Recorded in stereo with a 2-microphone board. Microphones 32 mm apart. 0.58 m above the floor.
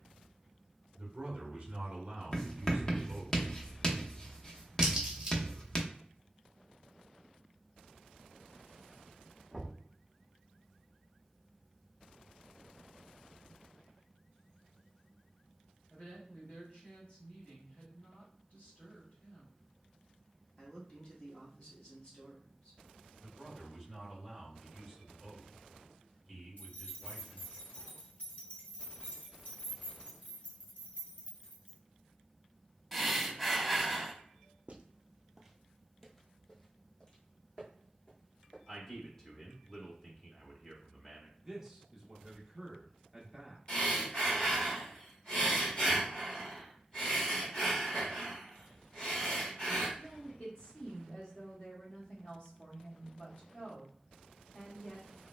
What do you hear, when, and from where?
1.0 s a man speaking: 35° right (ahead or behind), 1.1 m
2.3 s writing: 25° left (ahead or behind), 0.6 m
4.8 s a crack: 25° right (ahead or behind), 1.1 m
9.5 s knocking: 30° left (ahead or behind), 1.1 m
15.9 s a woman speaking: 45° left (ahead or behind), 1.6 m
20.6 s a man speaking: 30° left (ahead or behind), 1.1 m
23.2 s a man speaking: 10° left (ahead or behind), 1.9 m
26.6 s keys jangling: 60° left (ahead or behind), 1.4 m
32.9 s breathing: centre (ahead or behind), 0.6 m
34.7 s footsteps: 40° right (ahead or behind), 0.7 m; by 38.6 s 35° left (ahead or behind), 2 m
38.7 s a man speaking: 25° left (ahead or behind), 0.8 m
41.4 s a man speaking: 5° right (ahead or behind), 0.6 m
43.7 s breathing: 30° left (ahead or behind), 1.3 m
50.0 s a woman speaking: 30° left (ahead or behind), 1.4 m